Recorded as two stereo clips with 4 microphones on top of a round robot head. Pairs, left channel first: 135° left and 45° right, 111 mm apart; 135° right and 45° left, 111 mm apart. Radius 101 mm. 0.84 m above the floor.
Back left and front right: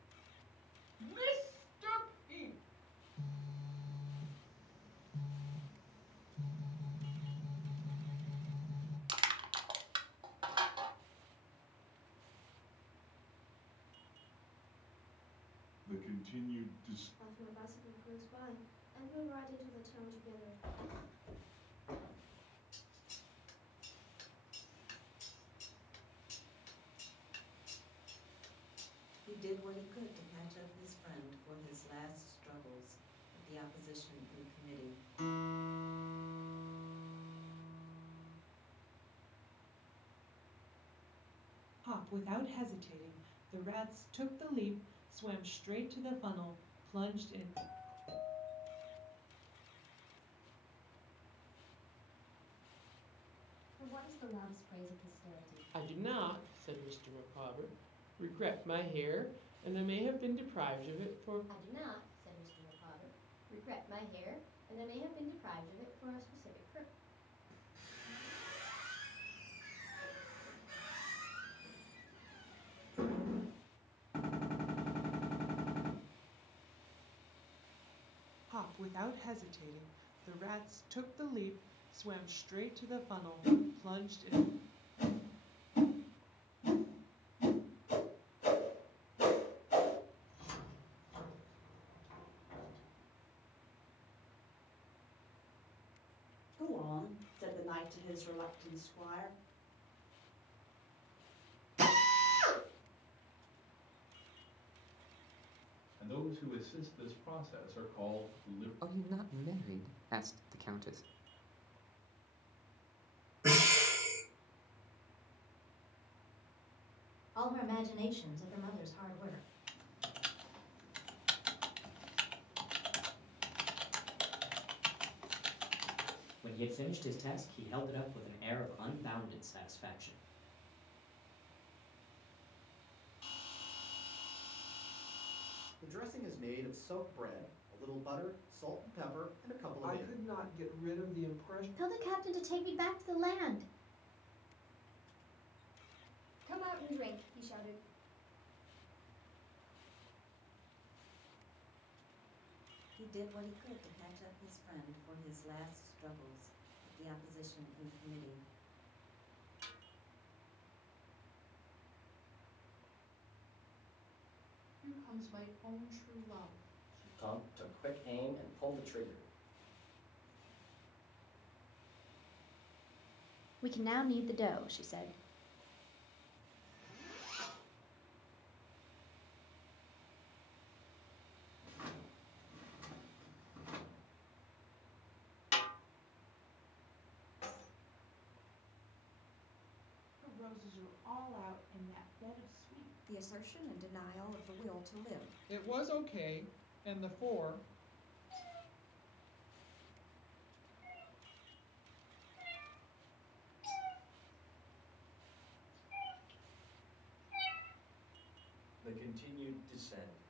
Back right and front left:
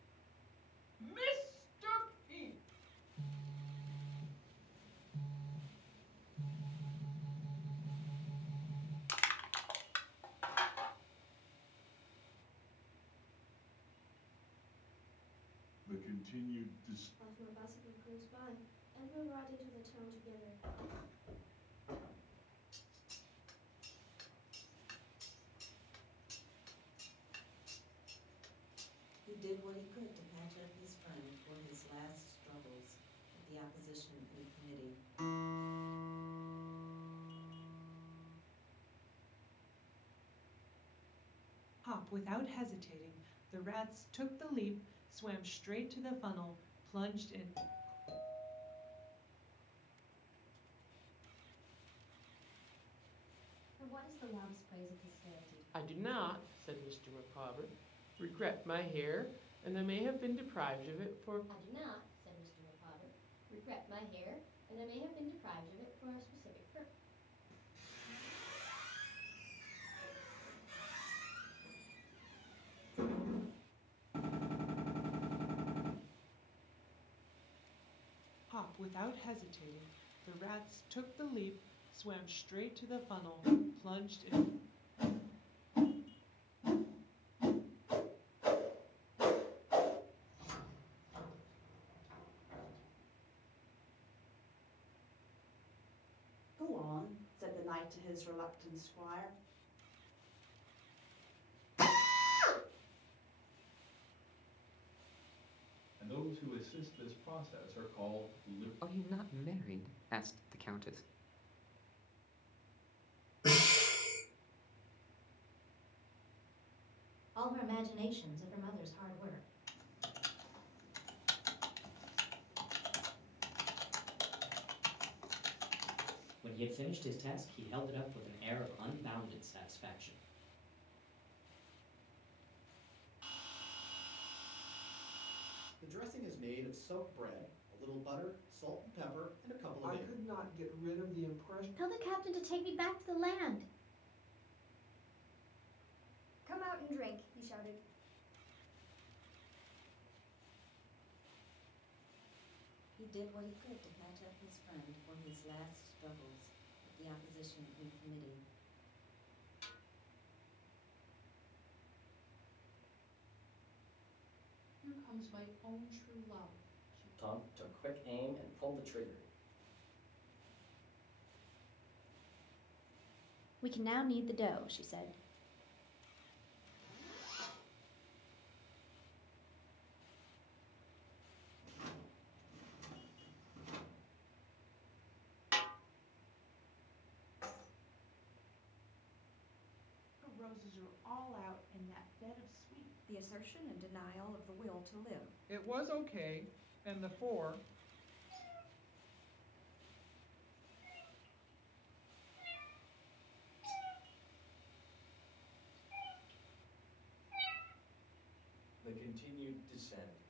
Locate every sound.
1.0 s a shout: 40° right, 1.1 m; by 2.5 s 165° left, 1.0 m
3.2 s a phone buzzing: 80° left, 0.5 m
9.1 s crushing: 70° right, 0.5 m
15.8 s a man speaking: 75° right, 1.8 m
17.2 s a woman speaking: 75° left, 2.5 m
20.6 s a thud: 70° left, 2.5 m
22.7 s scissors: 135° left, 1.1 m
29.3 s a woman speaking: 55° left, 1.7 m
35.2 s a guitar: 105° left, 2 m
41.8 s a woman speaking: 45° right, 1.1 m
47.6 s a doorbell: 95° right, 1.5 m
53.8 s a woman speaking: 170° left, 1.0 m
55.7 s a woman speaking: 35° right, 0.7 m
61.5 s a woman speaking: 15° left, 1.0 m
67.5 s a squeak: 25° left, 1.0 m
74.1 s a gunshot: 55° left, 1.9 m
78.5 s a woman speaking: 95° right, 0.6 m
83.4 s a whoosh: 150° left, 1.2 m
90.2 s a cupboard door: 95° left, 2 m
96.6 s a woman speaking: 125° left, 1.5 m
101.8 s a drill: 65° right, 1.0 m
106.0 s a man speaking: 80° left, 1.5 m
108.8 s a man speaking: 65° right, 0.5 m
113.4 s breathing: 100° right, 1.1 m
117.3 s a woman speaking: 75° left, 2 m
119.7 s typing on a keyboard: 115° right, 0.6 m
126.4 s a man speaking: 80° left, 1.1 m
133.2 s a bell: 120° left, 0.9 m
135.8 s a man speaking: 25° left, 1.2 m
139.8 s a woman speaking: 65° left, 1.9 m
141.8 s a woman speaking: 20° right, 0.7 m
146.5 s a woman speaking: 20° right, 1.1 m
153.0 s a woman speaking: 105° right, 1.1 m
159.6 s a snare drum: 110° right, 1.5 m
164.8 s a woman speaking: 10° left, 1.2 m
167.2 s a man speaking: 70° left, 2 m
173.6 s a woman speaking: 175° right, 0.5 m
176.7 s a zipper: 145° right, 1.0 m
181.6 s a drawer: 30° left, 0.8 m
185.5 s a snare drum: 120° left, 1.2 m
187.4 s keys jangling: 155° left, 0.8 m
190.2 s a woman speaking: 55° right, 0.8 m
193.1 s a woman speaking: 170° left, 0.7 m
195.5 s a woman speaking: 115° left, 0.6 m
198.3 s a cat meowing: 35° left, 0.7 m
203.6 s a cat meowing: 120° left, 1.7 m
208.8 s a man speaking: 90° right, 1.8 m